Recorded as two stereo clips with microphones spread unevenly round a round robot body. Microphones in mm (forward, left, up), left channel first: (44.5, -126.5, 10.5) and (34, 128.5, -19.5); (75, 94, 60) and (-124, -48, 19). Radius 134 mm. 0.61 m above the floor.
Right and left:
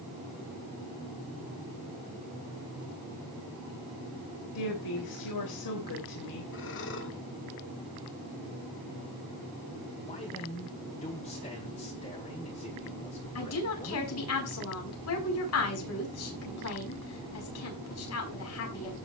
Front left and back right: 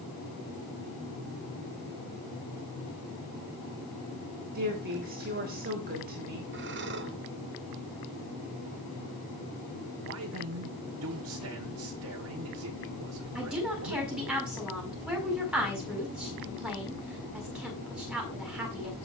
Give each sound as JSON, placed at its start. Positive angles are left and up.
{"t": 4.5, "sound": "a woman speaking", "azimuth_deg": -95, "distance_m": 3.5}
{"t": 6.5, "sound": "breathing", "azimuth_deg": -130, "distance_m": 1.7}
{"t": 10.1, "sound": "a man speaking", "azimuth_deg": -155, "distance_m": 1.9}
{"t": 13.3, "sound": "a woman speaking", "azimuth_deg": -60, "distance_m": 5.5}